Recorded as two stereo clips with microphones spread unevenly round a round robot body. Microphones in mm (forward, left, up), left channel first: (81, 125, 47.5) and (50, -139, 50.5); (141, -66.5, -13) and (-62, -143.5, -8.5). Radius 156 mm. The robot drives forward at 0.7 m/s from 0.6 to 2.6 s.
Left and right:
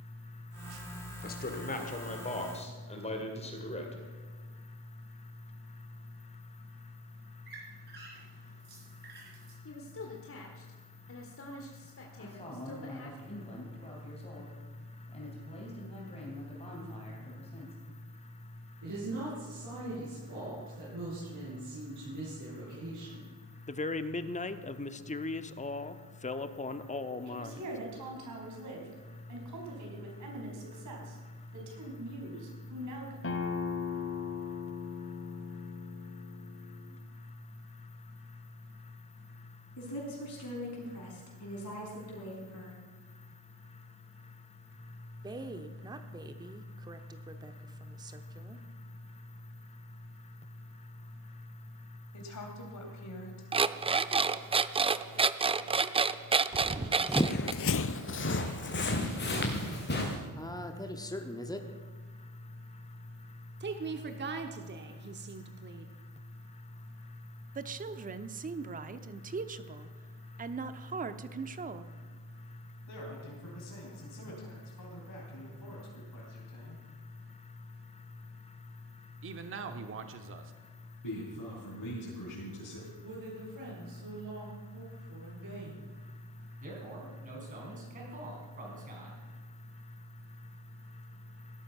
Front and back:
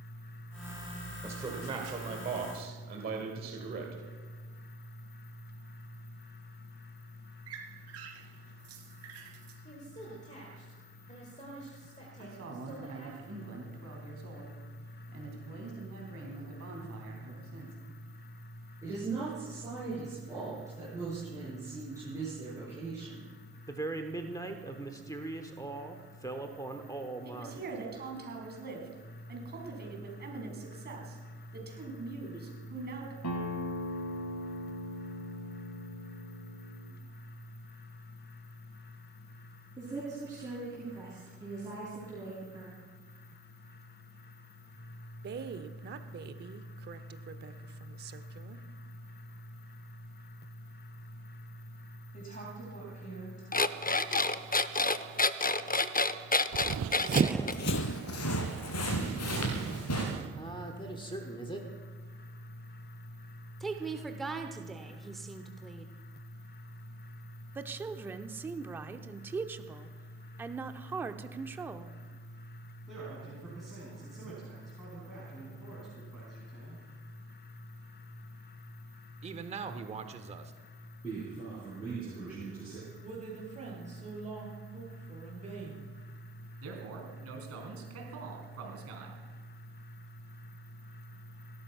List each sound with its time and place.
1.2 s a man speaking: 125° left, 1.7 m; by 4.0 s 150° left, 2.5 m
7.5 s a squeak: 155° right, 4 m
9.7 s a woman speaking: 80° left, 1.6 m
12.2 s a man speaking: 155° left, 3.5 m
18.8 s a woman speaking: 85° right, 7 m
23.7 s a man speaking: 75° left, 0.8 m
27.2 s a woman speaking: 120° right, 5 m
33.2 s a guitar: 40° left, 1.3 m
39.8 s a woman speaking: 120° left, 5.5 m
45.2 s a woman speaking: 170° right, 0.9 m
52.1 s a woman speaking: 85° left, 3.5 m
53.5 s an alarm clock: 25° right, 0.6 m
56.5 s running footsteps: 160° right, 1.3 m; by 60.1 s 30° left, 4.5 m
60.4 s a man speaking: 35° left, 1.0 m
63.6 s a woman speaking: 65° right, 1.2 m
67.5 s a woman speaking: 85° right, 0.8 m
72.9 s a man speaking: 110° left, 3.5 m
79.2 s a man speaking: 110° right, 1.0 m
81.0 s a man speaking: 95° left, 4.5 m
83.0 s a woman speaking: 100° right, 8.5 m
86.6 s a man speaking: 160° right, 4 m